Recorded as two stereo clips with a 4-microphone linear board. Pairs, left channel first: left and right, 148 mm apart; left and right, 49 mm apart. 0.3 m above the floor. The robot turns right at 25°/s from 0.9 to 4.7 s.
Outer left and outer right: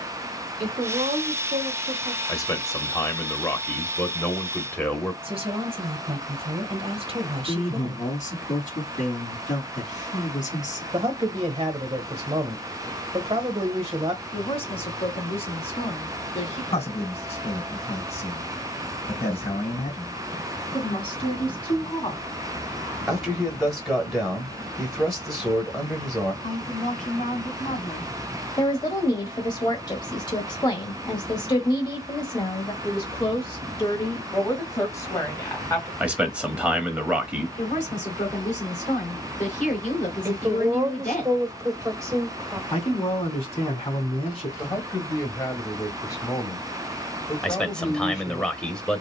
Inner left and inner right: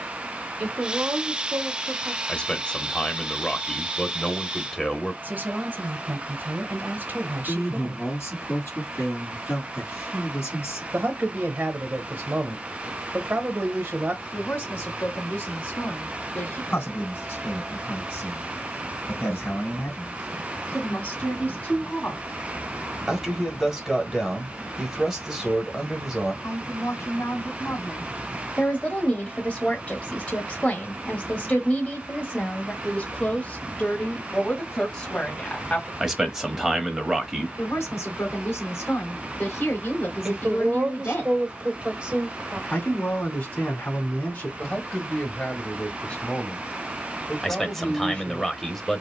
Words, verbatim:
If the world is full of perfection. I spent some time in the Rockies, but no one could tell where. So Sir Lancelot welcomed her and asked her why she came. All supports were filled and felt that she was himself. The hunt could be inhabited at this moment, but probably we should not. Your horse must have broken loose in the storm. Did he possibly must have screamed from fantasy? But that is how I imagine. The mustard is too hot. After he had thus got down, he thrust the sword under his arm. And the water now with mother. There was little need for the swart gypsies to explain, as they stood knee-deep in the snow. It was close, dirty. What were the clerks swearing at? After I spent some time in the Rockies. Your horse must have broken loose in the storm, but here you look as if, if you were nearly dead. Full of perplexing. I can well understand how a man should. The hut could be inhabited at this moment. I spent some time in the Rockies, but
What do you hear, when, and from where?
0.6 s a woman speaking: 135° right, 1.9 m; by 2.2 s 105° right, 1.9 m
2.3 s a man speaking: 25° left (ahead or behind), 0.9 m; by 5.1 s 10° left (ahead or behind), 0.9 m
5.2 s a woman speaking: 40° right (ahead or behind), 1.3 m
7.5 s a man speaking: 60° left (ahead or behind), 2.5 m
10.9 s a man speaking: 35° right (ahead or behind), 1.1 m
14.3 s a woman speaking: 45° left (ahead or behind), 2.5 m
16.7 s a man speaking: 45° left (ahead or behind), 2.5 m
20.7 s a woman speaking: 40° left (ahead or behind), 2.5 m
23.1 s a man speaking: centre (ahead or behind), 1.4 m
26.4 s a woman speaking: 60° left (ahead or behind), 2 m
28.6 s a woman speaking: 30° left (ahead or behind), 1.3 m
32.8 s a woman speaking: 25° left (ahead or behind), 1.0 m
34.3 s a woman speaking: 20° left (ahead or behind), 1.6 m
36.0 s a man speaking: 10° right (ahead or behind), 1.1 m
37.6 s a woman speaking: 55° left (ahead or behind), 2.5 m
40.2 s a woman speaking: 20° right (ahead or behind), 0.9 m
42.7 s a man speaking: 40° left (ahead or behind), 2.5 m
44.6 s a man speaking: 20° left (ahead or behind), 1.4 m
47.4 s a man speaking: 5° left (ahead or behind), 0.9 m